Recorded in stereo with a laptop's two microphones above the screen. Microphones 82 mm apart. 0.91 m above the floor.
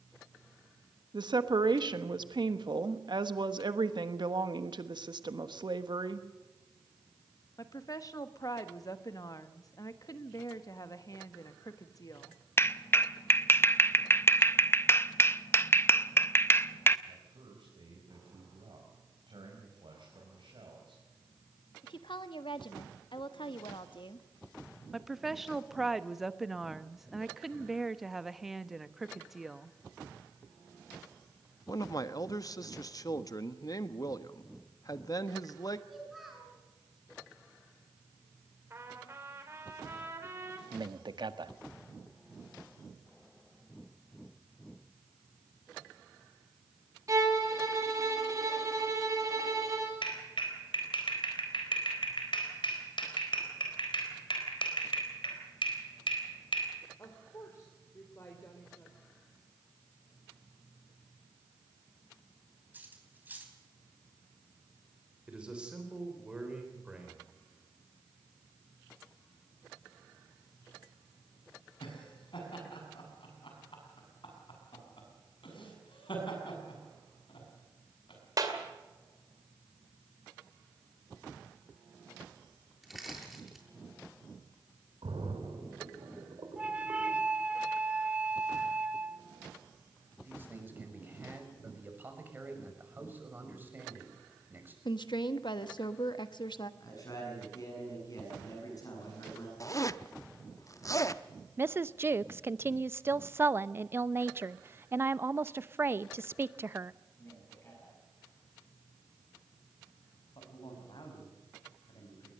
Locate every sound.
1.1 s a woman speaking: 65° right (ahead or behind), 1.2 m
7.6 s a woman speaking: 45° left (ahead or behind), 1.0 m
12.6 s a clap: 30° left (ahead or behind), 0.5 m
17.1 s a man speaking: 70° right (ahead or behind), 5 m
21.8 s a woman speaking: 75° left (ahead or behind), 1.1 m
24.9 s a woman speaking: 5° right (ahead or behind), 1.0 m
31.7 s a man speaking: 45° left (ahead or behind), 1.2 m
35.9 s a child speaking: centre (ahead or behind), 5.5 m
38.7 s a trumpet: 30° right (ahead or behind), 4 m
40.7 s a man speaking: 60° right (ahead or behind), 1.2 m
47.1 s a violin: 40° right (ahead or behind), 3 m
50.0 s a clap: 75° left (ahead or behind), 4 m
57.0 s a woman speaking: 35° left (ahead or behind), 3.5 m
62.7 s cutlery clinking: 20° right (ahead or behind), 4 m
65.3 s a man speaking: 10° right (ahead or behind), 3.5 m
71.8 s laughter: 80° left, 6.5 m
78.4 s a clap: 45° right (ahead or behind), 2.5 m
82.8 s crushing: centre (ahead or behind), 8.5 m
85.0 s a splash: 80° right, 4 m
86.6 s a flute: 15° right (ahead or behind), 0.7 m
90.2 s a man speaking: 25° right (ahead or behind), 6 m
94.8 s a woman speaking: 65° left (ahead or behind), 1.2 m
96.8 s a man speaking: 45° left (ahead or behind), 7.5 m
99.6 s a zipper: 40° left (ahead or behind), 0.5 m
101.6 s a woman speaking: 30° right (ahead or behind), 0.6 m
107.2 s a man speaking: 30° left (ahead or behind), 9.5 m
110.3 s a man speaking: 75° left (ahead or behind), 7.5 m